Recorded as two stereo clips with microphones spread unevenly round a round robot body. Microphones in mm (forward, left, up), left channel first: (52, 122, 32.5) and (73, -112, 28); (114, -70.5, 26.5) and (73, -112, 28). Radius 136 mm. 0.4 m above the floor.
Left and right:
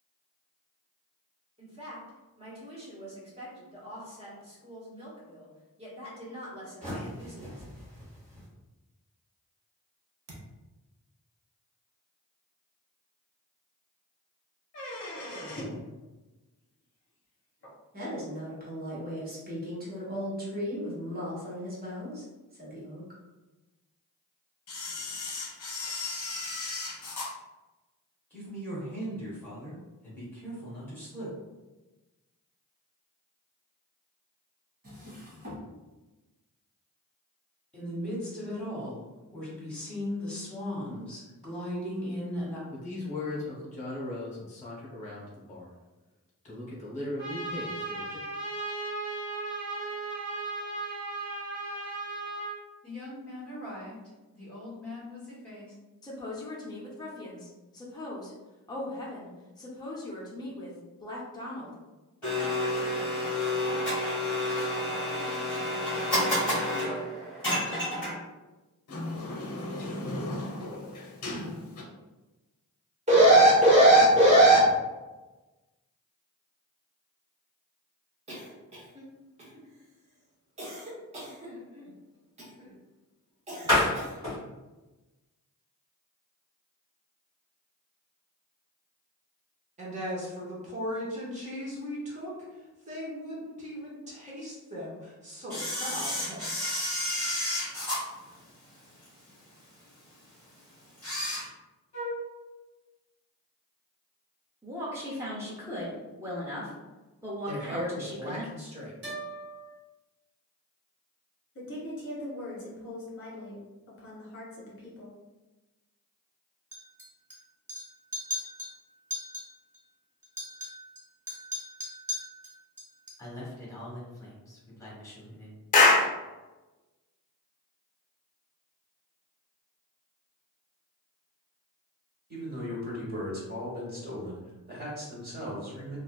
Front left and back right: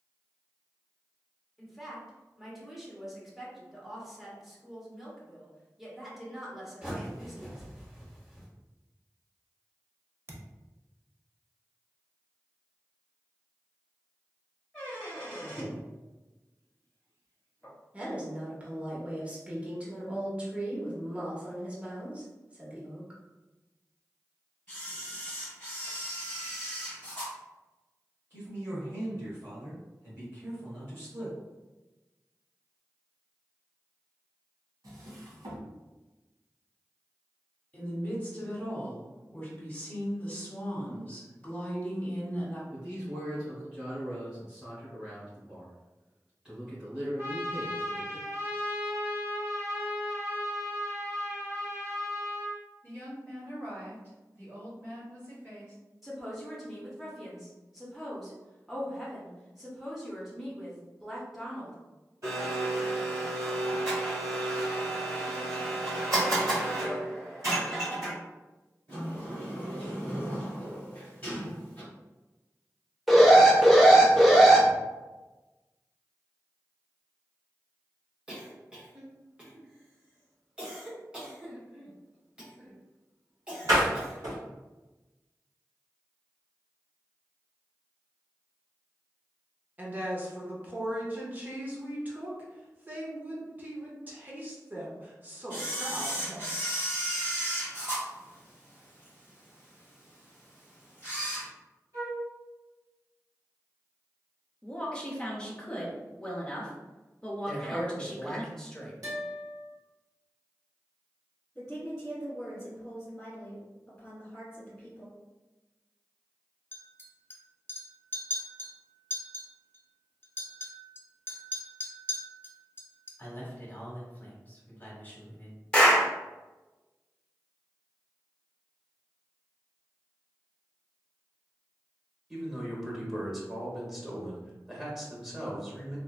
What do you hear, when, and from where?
1.6 s a woman speaking: 50° right, 1.3 m
6.8 s a bird: 95° right, 1.5 m
10.3 s a thud: 85° right, 0.8 m
14.7 s a squeak: 130° left, 1.7 m
17.9 s a woman speaking: 75° right, 1.4 m
24.7 s a camera shutter: 125° left, 1.1 m
28.3 s a man speaking: 175° left, 1.2 m
34.8 s a drawer: 140° right, 1.1 m
37.7 s a woman speaking: 10° left, 1.5 m
42.7 s a man speaking: 145° left, 1.0 m
47.2 s a trumpet: 95° right, 1.5 m
52.8 s a woman speaking: straight behind, 1.9 m
56.0 s a woman speaking: 140° left, 0.8 m
62.2 s a blender: straight behind, 1.9 m
68.9 s a sliding door: 125° left, 0.8 m
73.1 s an alarm: 45° right, 1.3 m
78.3 s a cough: 75° right, 0.8 m
83.7 s a door slam: 160° right, 1.9 m
89.8 s a woman speaking: 105° right, 1.0 m
95.5 s a camera shutter: 170° left, 1.7 m
101.9 s a flute: 165° left, 1.8 m
104.6 s a woman speaking: 15° right, 0.8 m
107.5 s a man speaking: 30° right, 1.2 m
109.0 s a guitar: 130° right, 1.4 m
111.5 s a woman speaking: 135° left, 1.6 m
116.7 s a clink: 5° right, 1.2 m
123.2 s a man speaking: 25° left, 1.3 m
125.7 s a clap: 100° left, 0.7 m
132.3 s a man speaking: 55° right, 1.4 m